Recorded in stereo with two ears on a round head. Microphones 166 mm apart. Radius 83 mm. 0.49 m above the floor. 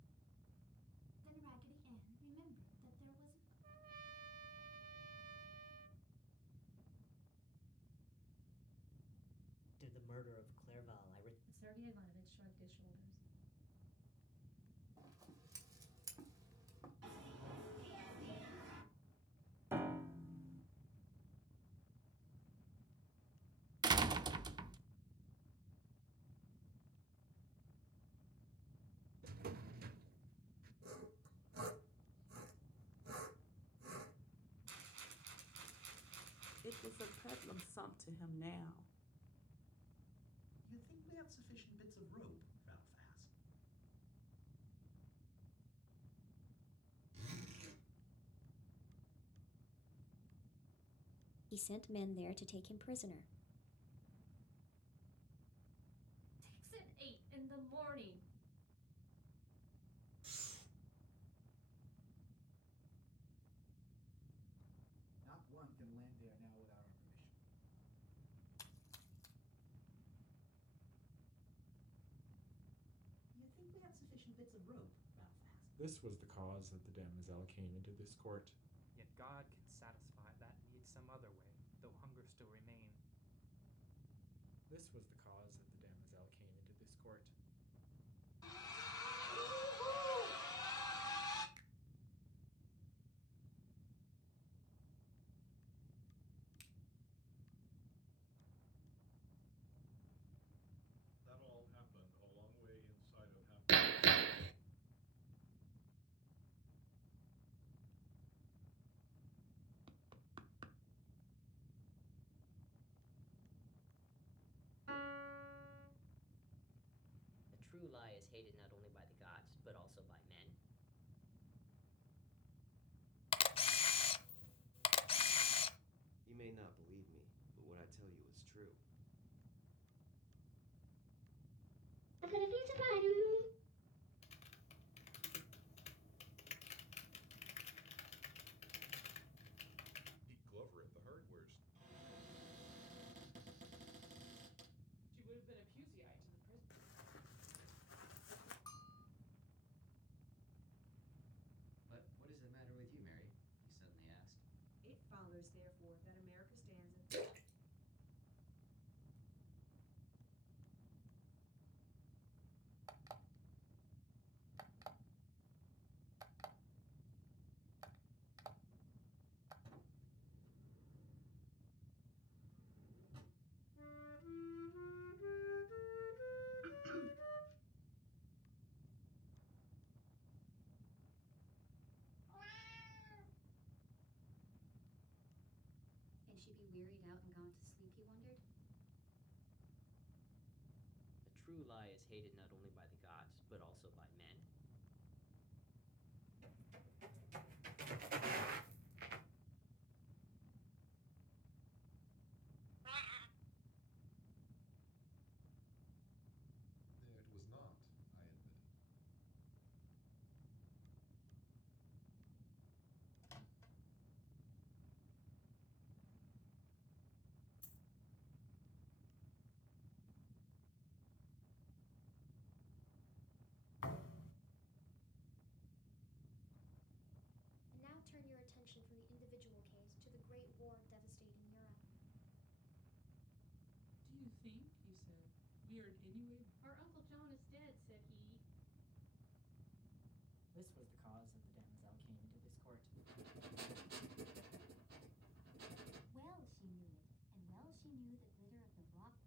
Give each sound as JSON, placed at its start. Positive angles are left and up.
{"t": 1.2, "sound": "a woman speaking", "side_deg": -30, "distance_m": 6.5}
{"t": 3.6, "sound": "a trumpet", "side_deg": -45, "distance_m": 1.1}
{"t": 9.8, "sound": "a man speaking", "side_deg": 35, "distance_m": 1.5}
{"t": 11.5, "sound": "a woman speaking", "side_deg": -60, "distance_m": 4.0}
{"t": 15.0, "sound": "scissors", "side_deg": -20, "distance_m": 2.5}
{"t": 17.0, "sound": "a bell", "side_deg": -70, "distance_m": 6.0}
{"t": 19.7, "sound": "a piano", "side_deg": -15, "distance_m": 1.4}
{"t": 23.8, "sound": "a door slam", "side_deg": -25, "distance_m": 0.7}
{"t": 29.2, "sound": "a drawer", "side_deg": -50, "distance_m": 0.6}
{"t": 30.8, "sound": "sawing", "side_deg": -60, "distance_m": 4.5}
{"t": 34.7, "sound": "a rattle", "side_deg": -70, "distance_m": 5.0}
{"t": 36.6, "sound": "a woman speaking", "side_deg": 15, "distance_m": 1.4}
{"t": 40.6, "sound": "a man speaking", "side_deg": 70, "distance_m": 3.0}
{"t": 47.1, "sound": "a zipper", "side_deg": -35, "distance_m": 5.0}
{"t": 51.5, "sound": "a woman speaking", "side_deg": 30, "distance_m": 0.8}
{"t": 56.4, "sound": "a woman speaking", "side_deg": -60, "distance_m": 4.0}
{"t": 60.2, "sound": "breathing", "side_deg": -30, "distance_m": 4.0}
{"t": 65.2, "sound": "a man speaking", "side_deg": -60, "distance_m": 4.0}
{"t": 68.6, "sound": "a splash", "side_deg": 20, "distance_m": 1.6}
{"t": 73.3, "sound": "a man speaking", "side_deg": -25, "distance_m": 5.0}
{"t": 75.8, "sound": "a man speaking", "side_deg": -35, "distance_m": 1.2}
{"t": 79.0, "sound": "a man speaking", "side_deg": -15, "distance_m": 1.5}
{"t": 84.7, "sound": "a man speaking", "side_deg": -55, "distance_m": 1.4}
{"t": 88.4, "sound": "a splash", "side_deg": 20, "distance_m": 3.5}
{"t": 91.6, "sound": "a finger snap", "side_deg": -25, "distance_m": 1.1}
{"t": 96.6, "sound": "a finger snap", "side_deg": 0, "distance_m": 3.0}
{"t": 101.2, "sound": "a man speaking", "side_deg": -60, "distance_m": 6.5}
{"t": 103.7, "sound": "hammering", "side_deg": -70, "distance_m": 1.0}
{"t": 109.9, "sound": "knocking", "side_deg": -30, "distance_m": 1.0}
{"t": 114.9, "sound": "a piano", "side_deg": -65, "distance_m": 6.5}
{"t": 117.5, "sound": "a man speaking", "side_deg": 0, "distance_m": 2.0}
{"t": 123.3, "sound": "a camera shutter", "side_deg": 30, "distance_m": 0.6}
{"t": 126.3, "sound": "a man speaking", "side_deg": -40, "distance_m": 1.4}
{"t": 132.2, "sound": "singing", "side_deg": -35, "distance_m": 1.2}
{"t": 134.2, "sound": "typing on a keyboard", "side_deg": 35, "distance_m": 1.2}
{"t": 140.3, "sound": "a man speaking", "side_deg": -60, "distance_m": 1.7}
{"t": 141.8, "sound": "a cupboard door", "side_deg": -40, "distance_m": 5.0}
{"t": 145.1, "sound": "a woman speaking", "side_deg": -50, "distance_m": 2.5}
{"t": 146.7, "sound": "running footsteps", "side_deg": 65, "distance_m": 1.6}
{"t": 148.7, "sound": "a bell", "side_deg": 20, "distance_m": 0.9}
{"t": 151.9, "sound": "a man speaking", "side_deg": -75, "distance_m": 3.5}
{"t": 154.8, "sound": "a woman speaking", "side_deg": -35, "distance_m": 5.5}
{"t": 157.1, "sound": "a splash", "side_deg": -50, "distance_m": 2.5}
{"t": 162.9, "sound": "an alarm clock", "side_deg": -20, "distance_m": 1.1}
{"t": 169.6, "sound": "a sliding door", "side_deg": -25, "distance_m": 5.5}
{"t": 173.8, "sound": "a flute", "side_deg": 85, "distance_m": 2.5}
{"t": 176.6, "sound": "throat clearing", "side_deg": -75, "distance_m": 1.4}
{"t": 182.3, "sound": "a cat meowing", "side_deg": -65, "distance_m": 6.5}
{"t": 186.3, "sound": "a woman speaking", "side_deg": -45, "distance_m": 4.0}
{"t": 191.2, "sound": "a man speaking", "side_deg": 0, "distance_m": 1.2}
{"t": 196.4, "sound": "footsteps", "side_deg": -40, "distance_m": 4.5}
{"t": 202.8, "sound": "a cat meowing", "side_deg": -25, "distance_m": 0.8}
{"t": 207.0, "sound": "a man speaking", "side_deg": 70, "distance_m": 3.5}
{"t": 213.2, "sound": "a microwave", "side_deg": 15, "distance_m": 1.1}
{"t": 217.6, "sound": "a dropped coin", "side_deg": 10, "distance_m": 3.0}
{"t": 223.8, "sound": "a thud", "side_deg": 70, "distance_m": 1.9}
{"t": 227.7, "sound": "a woman speaking", "side_deg": 45, "distance_m": 2.5}
{"t": 234.1, "sound": "a woman speaking", "side_deg": -30, "distance_m": 3.5}
{"t": 236.6, "sound": "a woman speaking", "side_deg": -60, "distance_m": 4.5}
{"t": 240.5, "sound": "a man speaking", "side_deg": -30, "distance_m": 3.5}
{"t": 242.9, "sound": "breathing", "side_deg": -60, "distance_m": 4.5}
{"t": 246.1, "sound": "a woman speaking", "side_deg": -15, "distance_m": 4.0}